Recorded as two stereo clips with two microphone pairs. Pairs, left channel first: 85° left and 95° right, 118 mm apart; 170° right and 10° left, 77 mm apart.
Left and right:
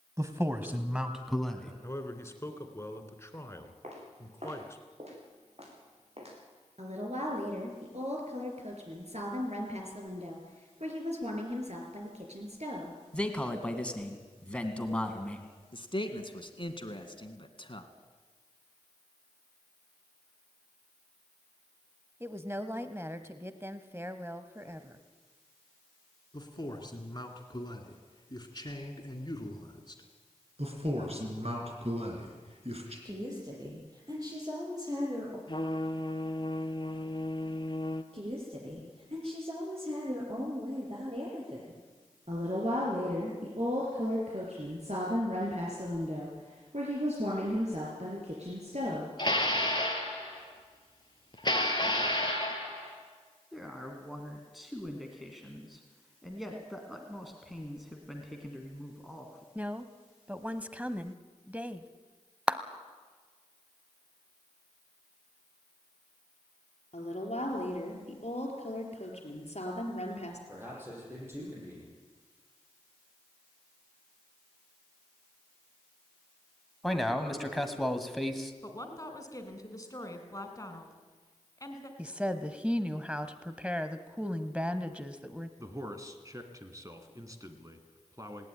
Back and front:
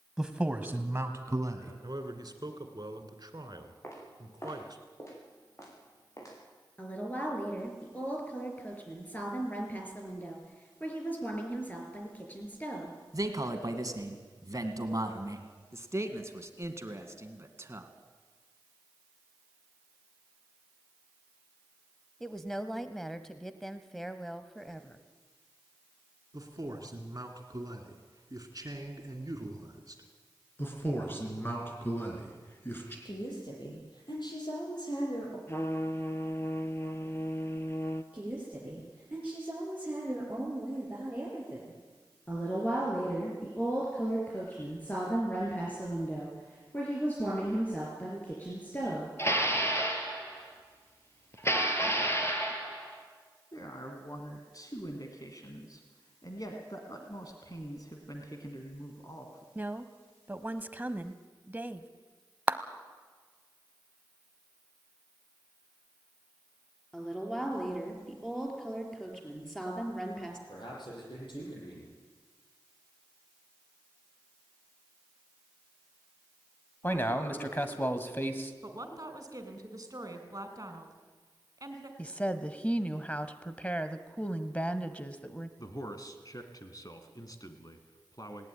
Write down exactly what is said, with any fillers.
the force in Mount Pelée. However, he spoke up well at the trial, and quiet. A little while later, the old colored coachman saw them run past the window, where he was warming himself by the kitchen stove. They call it by this name, ventomarme. The statements was interesting, but tough. It was no light matter to bid them farewell forever. The force in Mount Pelée, if chained and utilized. The force in Mount Pelée, if... She used to be, and she's always had her... She used to be, and she's always had her own way about everything. A little while later, the old colored coachman saw them run past the window, where he was warming himself by the kitchen stove. There are one or two indications, and yet the utmost pains have been taken to remove all. No, but one's coming. Dave. A little while later, the old colored coachman saw them run past. Perhaps it's been too convenient. By now, Mister Caswell's face... But one thought was given to the story of Black Donald. And that he said that he knew how to prepare the cooling bandages that were... The horse checked himself instantly, plowing...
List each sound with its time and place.
0.2 s a man speaking: 70° right, 1.3 m; by 1.7 s 5° left, 1.8 m
1.8 s a man speaking: 25° left, 2.5 m
3.8 s footsteps: 115° right, 9.5 m; by 6.4 s 125° right, 9 m
6.8 s a woman speaking: 105° right, 4.5 m
13.1 s a man speaking: 10° left, 2 m
15.7 s a man speaking: 55° left, 1.8 m
22.2 s a woman speaking: 100° right, 0.9 m
26.3 s a man speaking: 40° left, 2 m
30.6 s a man speaking: 110° right, 3.5 m
33.0 s a woman speaking: 150° right, 6.5 m
35.5 s a trumpet: 135° left, 1.2 m
38.1 s a woman speaking: 60° right, 5 m
42.3 s a woman speaking: 100° right, 4 m
49.2 s dishes clattering: 135° left, 3 m
53.5 s a man speaking: 175° left, 1.9 m
59.5 s a woman speaking: 25° right, 1.0 m
62.5 s a clap: 25° right, 0.8 m
66.9 s a woman speaking: 105° left, 4.5 m
70.5 s a man speaking: 165° right, 8.5 m
76.8 s a man speaking: 175° left, 1.8 m
78.6 s a woman speaking: 35° left, 2.5 m
82.0 s a woman speaking: 160° right, 1.0 m
85.6 s a man speaking: 150° right, 2.5 m